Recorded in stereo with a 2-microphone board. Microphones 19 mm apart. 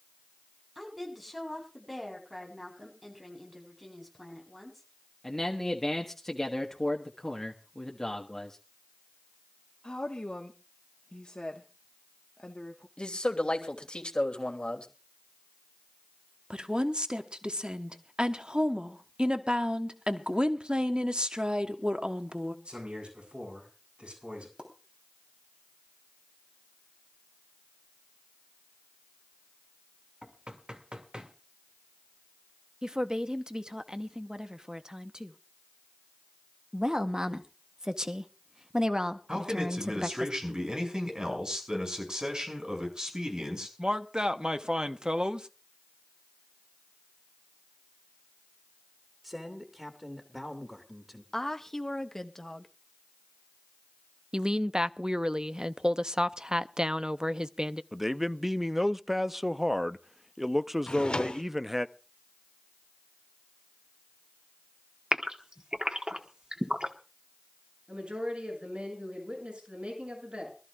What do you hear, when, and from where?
0.8 s a woman speaking: 5° right (ahead or behind), 8 m
5.2 s a man speaking: 20° left (ahead or behind), 1.2 m
9.8 s a woman speaking: 55° left (ahead or behind), 1.3 m
13.0 s a man speaking: 65° left (ahead or behind), 3 m
16.5 s a woman speaking: 55° right (ahead or behind), 1.1 m
22.6 s a man speaking: 80° right, 8 m
24.6 s a pop: 80° right, 3.5 m
30.2 s knocking: 60° right (ahead or behind), 2.5 m
32.8 s a woman speaking: 40° right (ahead or behind), 0.8 m
36.7 s a woman speaking: 35° right (ahead or behind), 0.9 m
39.3 s a man speaking: 40° right (ahead or behind), 6 m
43.8 s a man speaking: 45° right (ahead or behind), 0.9 m
49.2 s a man speaking: 15° right (ahead or behind), 1.8 m
51.3 s a woman speaking: 20° left (ahead or behind), 0.9 m
54.3 s a woman speaking: 40° right (ahead or behind), 0.5 m
57.9 s a man speaking: 15° right (ahead or behind), 0.5 m
60.9 s a drawer: 55° left (ahead or behind), 0.6 m
65.1 s a gasp: 50° right (ahead or behind), 1.4 m
67.9 s a woman speaking: 85° right, 9 m